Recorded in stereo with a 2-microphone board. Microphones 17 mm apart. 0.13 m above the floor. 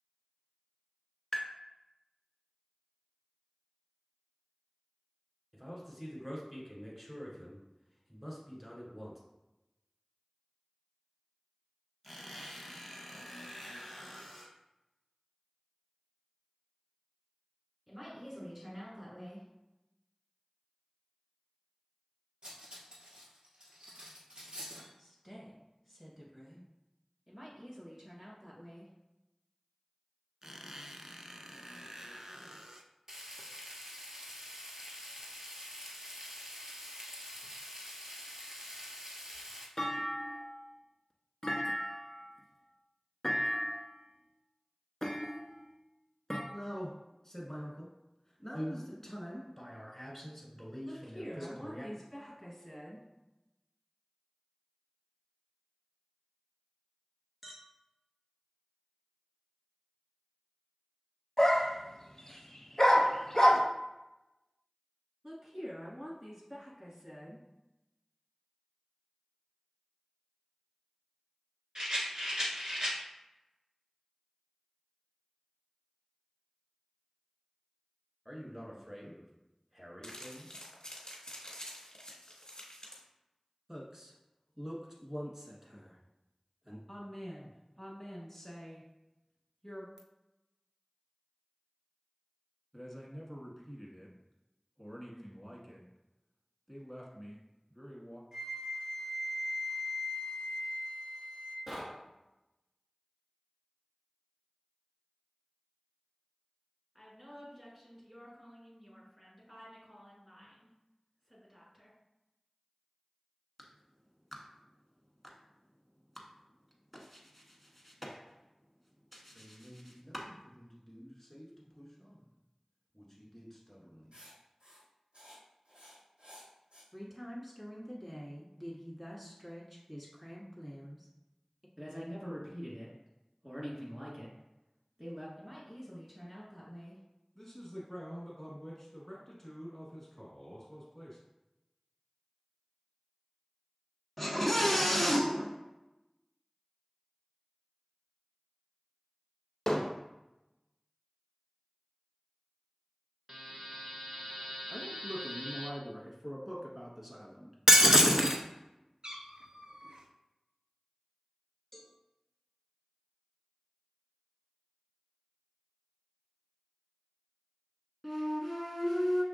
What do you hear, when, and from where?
1.3 s tapping: 20° left (ahead or behind), 0.9 m
5.5 s a man speaking: 10° right (ahead or behind), 1.5 m
12.0 s a squeak: 15° right (ahead or behind), 1.5 m
17.9 s a woman speaking: 10° right (ahead or behind), 1.8 m
22.4 s cutlery clinking: 65° right (ahead or behind), 1.6 m
25.0 s a woman speaking: 15° right (ahead or behind), 1.9 m
27.3 s a woman speaking: 25° right (ahead or behind), 2 m
30.4 s a squeak: 35° right (ahead or behind), 0.5 m
33.1 s frying: 25° right (ahead or behind), 0.9 m
39.8 s a clunk: 20° left (ahead or behind), 0.8 m
46.5 s a man speaking: 30° left (ahead or behind), 1.3 m
48.5 s a man speaking: 5° right (ahead or behind), 1.4 m
50.9 s a woman speaking: 5° left (ahead or behind), 1.7 m
57.4 s a clink: 10° right (ahead or behind), 0.9 m
61.4 s a dog barking: 20° left (ahead or behind), 1.1 m
65.2 s a woman speaking: 35° right (ahead or behind), 1.6 m
71.8 s a rattle: 45° right (ahead or behind), 1.3 m
78.2 s a man speaking: 25° right (ahead or behind), 1.3 m
80.0 s crumpling: 40° left (ahead or behind), 1.2 m
83.7 s a man speaking: 30° right (ahead or behind), 1.2 m
86.9 s a woman speaking: 20° left (ahead or behind), 1.5 m
90.0 s a ringtone: 45° right (ahead or behind), 0.7 m
92.7 s a man speaking: centre (ahead or behind), 1.1 m
98.3 s a flute: 25° right (ahead or behind), 2 m
101.7 s knocking: 30° right (ahead or behind), 1.5 m
107.0 s a woman speaking: 15° right (ahead or behind), 1.8 m
113.6 s a clap: centre (ahead or behind), 0.8 m
119.3 s a man speaking: 15° left (ahead or behind), 1.3 m
124.1 s writing: 75° right (ahead or behind), 2 m
126.9 s a woman speaking: 10° right (ahead or behind), 1.2 m
131.8 s a man speaking: 30° right (ahead or behind), 1.9 m
135.4 s a woman speaking: 5° left (ahead or behind), 1.7 m
137.3 s a man speaking: 20° left (ahead or behind), 1.5 m
144.2 s a scream: centre (ahead or behind), 1.1 m
149.7 s hammering: 30° left (ahead or behind), 1.0 m
153.3 s a buzzer: 35° right (ahead or behind), 0.8 m
154.7 s a man speaking: 25° right (ahead or behind), 1.2 m
157.7 s breaking glass: 30° right (ahead or behind), 0.6 m
159.0 s a cat meowing: 50° right (ahead or behind), 0.7 m
161.7 s a cowbell: 10° left (ahead or behind), 1.9 m
168.0 s a flute: 10° right (ahead or behind), 0.8 m